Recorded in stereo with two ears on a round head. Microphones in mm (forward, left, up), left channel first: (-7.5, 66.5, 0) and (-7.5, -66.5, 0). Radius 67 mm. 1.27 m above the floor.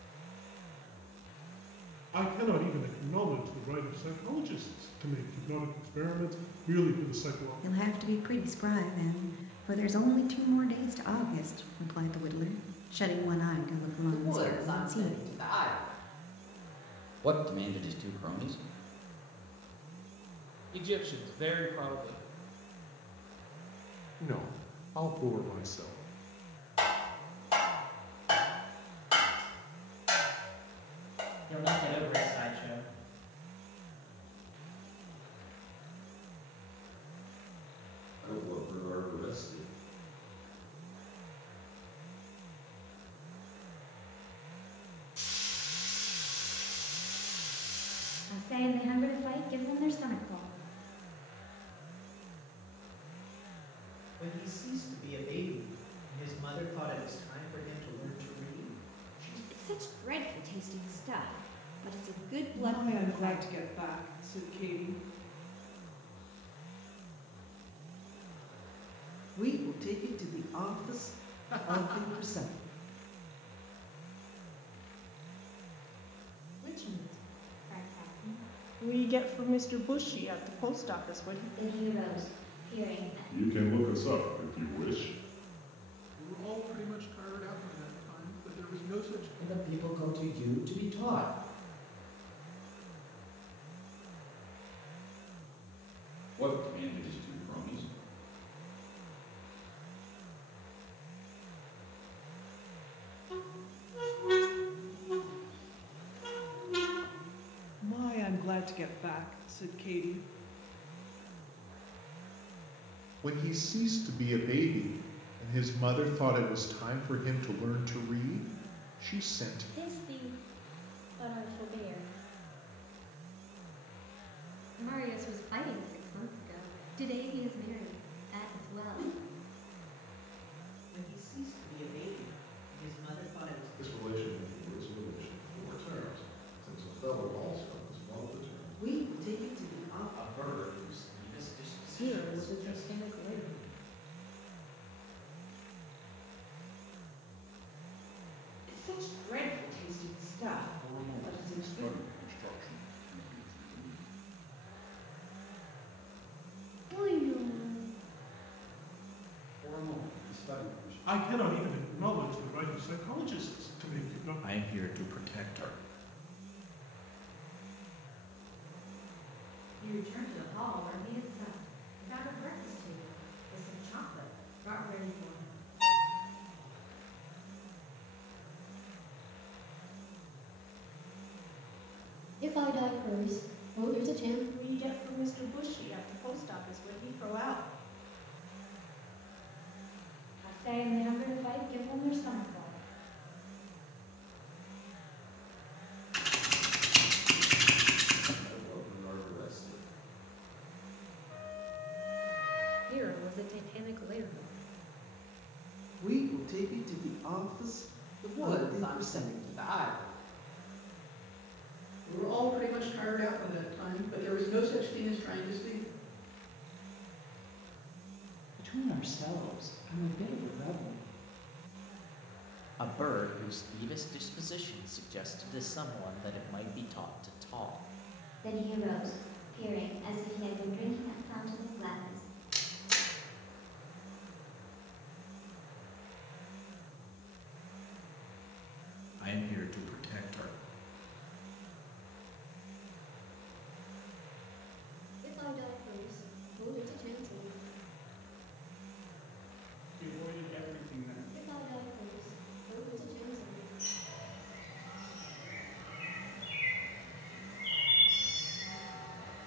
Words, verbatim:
I cannot even acknowledge the right of psychologists to make hypnotic experiments merely for the psychological. You'll have to be pretty spry then, for there's only two more days to August, replied the whittler, shutting one eye to look along the sparkling sea. To the island. What demanded his two cronies? Egyptians, very probably. No, I'll pour myself. You'll not get over it, Sideshow. I don't want Bernard arrested. I say if they hunger to fight, give them their stomach full. When he ceased to be a baby, and his mother thought it was time for him to learn to read, she... It's such dreadful tasting stuff, but it's a good blood... Mommy, I'm glad to get back, said Katie. We will take you to the office of the preceptor. Which meat? Cried Catherine. We get from Mister Bushy at the post office when he... The heroes, peering at... You can look us up if you wish. We were all pretty much tired out by that time, but there was no such... And the people come to you to be taught. What demanded his two cronies? My, I'm glad to get back, said Katie. When he ceased to be a baby, and his mother thought it was time for him to learn to read, she sent him. 'Tis thee, but I forbear. Marius was fighting six months ago. Today he is married. That is well. When he ceased to be a baby, and his mother thought it was... This relation includes a relation of four terms, since Othello also is one of the terms. We will take it to the op... A bird whose thievish disposition is satanic labor. It's such dreadful tasting stuff. Formal but it's a study construction. For a moment, he studied. I cannot even acknowledge the right of psychologists to make hypnotic... I am here to protect her. He returned to the hall where he had sat and found a breakfast table with some chocolate brought ready for him. If I die first, oh, there's a chance. We get from Mister Bushy at the post office when he throw out. I say if they hunger to fight, give them their stomach full. I don't want Bernard arrested. Here was a Titanic ladle. We will take you to the office. The woods I'm sending to the island. We were all pretty much tired out by that time, but there was no such thing as trying to sleep. Between ourselves, I'm a bit of a rebel. A bird whose thievish disposition suggested to someone that it might be taught to talk. Then he arose, peering as if he had been drinking at the fountain of gladness. I am here to protect her. If I die first, oh, there's a chance of... He avoided everything then. If I die first, oh, there's a chance of...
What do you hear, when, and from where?
2.1 s a man speaking: 60° right (ahead or behind), 0.5 m
7.6 s a woman speaking: 80° left, 0.7 m
14.1 s a woman speaking: 35° left (ahead or behind), 1.5 m
17.2 s a man speaking: 30° right (ahead or behind), 0.7 m
20.7 s a man speaking: 30° right (ahead or behind), 0.7 m
24.2 s a man speaking: 20° left (ahead or behind), 0.6 m
26.8 s tapping: 40° left (ahead or behind), 3 m
31.5 s a man speaking: 35° left (ahead or behind), 1.3 m
38.2 s a man speaking: 65° left (ahead or behind), 2.5 m
45.2 s frying: 50° left (ahead or behind), 3.5 m
48.3 s a woman speaking: 60° left (ahead or behind), 1.1 m
54.2 s a man speaking: 30° left (ahead or behind), 2 m
59.5 s a woman speaking: 50° right (ahead or behind), 0.6 m
62.5 s a woman speaking: 35° left (ahead or behind), 1.0 m
69.4 s a woman speaking: 10° left (ahead or behind), 0.9 m
71.5 s laughter: 85° left, 0.9 m
76.6 s a woman speaking: 20° left (ahead or behind), 1.2 m
78.8 s a woman speaking: 20° left (ahead or behind), 0.5 m
81.6 s a woman speaking: 80° left, 3 m
83.3 s a man speaking: 35° left (ahead or behind), 0.8 m
86.2 s a man speaking: 5° right (ahead or behind), 1.3 m
89.4 s a man speaking: 40° left (ahead or behind), 2.5 m
96.4 s a man speaking: 60° left (ahead or behind), 2 m
103.3 s a squeak: centre (ahead or behind), 0.8 m
107.8 s a woman speaking: 50° left (ahead or behind), 0.5 m
113.2 s a man speaking: 25° right (ahead or behind), 0.7 m
119.8 s a woman speaking: 35° right (ahead or behind), 0.7 m
124.8 s a woman speaking: 60° right (ahead or behind), 1.0 m
129.0 s a whoosh: 10° right (ahead or behind), 1.4 m
130.9 s a man speaking: 70° left (ahead or behind), 3 m
133.8 s a man speaking: 35° left (ahead or behind), 3 m
138.8 s a woman speaking: 70° left (ahead or behind), 2.5 m
140.2 s a man speaking: 80° left, 3 m
142.0 s a woman speaking: 50° left (ahead or behind), 0.6 m
148.7 s a woman speaking: 45° left (ahead or behind), 3.5 m
150.8 s a man speaking: 65° right (ahead or behind), 0.9 m
156.9 s a child speaking: 5° right (ahead or behind), 0.8 m
159.6 s a man speaking: 75° left (ahead or behind), 2.5 m
161.1 s a man speaking: 80° left, 1.5 m
164.4 s a man speaking: 15° left (ahead or behind), 0.6 m
169.8 s a woman speaking: 70° left (ahead or behind), 2.5 m
175.8 s a violin: 5° left (ahead or behind), 0.8 m
182.4 s a woman speaking: 35° right (ahead or behind), 0.8 m
184.5 s a woman speaking: 25° left (ahead or behind), 1.3 m
190.4 s a woman speaking: 85° left, 3 m
196.1 s scissors: centre (ahead or behind), 0.7 m
198.4 s a man speaking: 60° left (ahead or behind), 2 m
201.3 s a flute: 70° left (ahead or behind), 0.9 m
202.9 s a woman speaking: 60° right (ahead or behind), 0.6 m
206.0 s a woman speaking: 15° right (ahead or behind), 0.8 m
208.2 s a woman speaking: 5° left (ahead or behind), 0.7 m
212.1 s a man speaking: 75° left (ahead or behind), 2.5 m
218.6 s a woman speaking: 70° left (ahead or behind), 1.3 m
222.8 s a man speaking: 30° left (ahead or behind), 0.6 m
228.4 s a woman speaking: 40° left (ahead or behind), 3 m
232.5 s a camera shutter: 5° left (ahead or behind), 1.0 m
239.2 s a man speaking: 80° left, 0.9 m
245.2 s a woman speaking: 65° right (ahead or behind), 0.8 m
250.0 s a man speaking: 45° left (ahead or behind), 2 m
251.3 s a woman speaking: 50° left (ahead or behind), 2 m
253.8 s a bird: 50° left (ahead or behind), 2.5 m